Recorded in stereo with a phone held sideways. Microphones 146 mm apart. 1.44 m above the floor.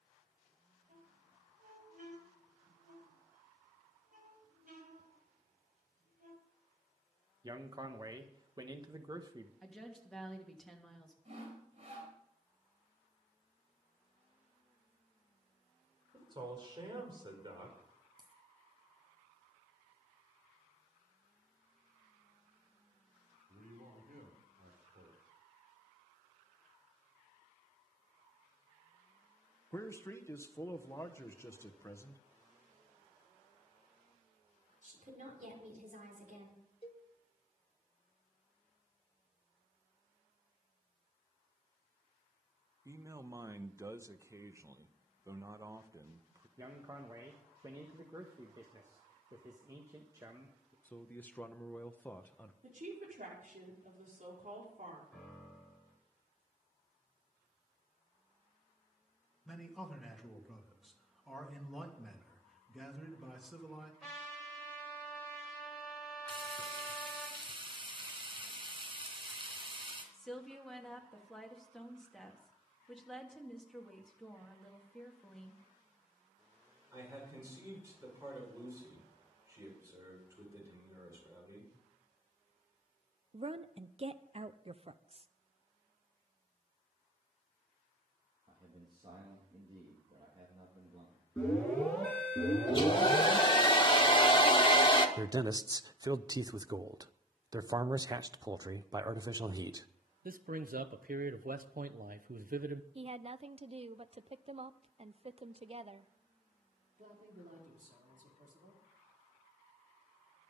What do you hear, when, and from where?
0.9 s a squeak: 75° right (ahead or behind), 3.5 m
7.4 s a man speaking: 30° right (ahead or behind), 1.4 m
9.6 s a woman speaking: centre (ahead or behind), 2.5 m
11.2 s sawing: 45° right (ahead or behind), 4 m
16.1 s a man speaking: 30° right (ahead or behind), 4 m
18.2 s a dropped coin: 30° right (ahead or behind), 3 m
23.5 s a man speaking: 75° right (ahead or behind), 4 m
29.7 s a man speaking: 20° left (ahead or behind), 1.3 m
34.8 s a woman speaking: 60° right (ahead or behind), 4.5 m
36.8 s a cowbell: 40° left (ahead or behind), 1.1 m
42.9 s a man speaking: 20° right (ahead or behind), 0.8 m
46.6 s a man speaking: 25° right (ahead or behind), 1.3 m
50.9 s a man speaking: 10° left (ahead or behind), 0.8 m
52.6 s a woman speaking: 60° right (ahead or behind), 4.5 m
55.1 s a piano: 5° left (ahead or behind), 8.5 m
59.5 s a man speaking: centre (ahead or behind), 2.5 m
64.0 s a trumpet: 5° left (ahead or behind), 8 m
66.3 s frying: 35° right (ahead or behind), 2.5 m
70.1 s a woman speaking: 5° left (ahead or behind), 1.8 m
76.9 s a man speaking: 20° right (ahead or behind), 6.5 m
83.3 s a woman speaking: 45° right (ahead or behind), 0.6 m
88.5 s a man speaking: 35° right (ahead or behind), 2.5 m
91.4 s an alarm: 10° left (ahead or behind), 8.5 m
92.7 s a hair dryer: 35° left (ahead or behind), 1.2 m
95.2 s a man speaking: 25° right (ahead or behind), 0.5 m
100.2 s a man speaking: 75° right (ahead or behind), 0.9 m
103.0 s a woman speaking: 45° right (ahead or behind), 0.5 m
107.0 s a man speaking: 60° right (ahead or behind), 3 m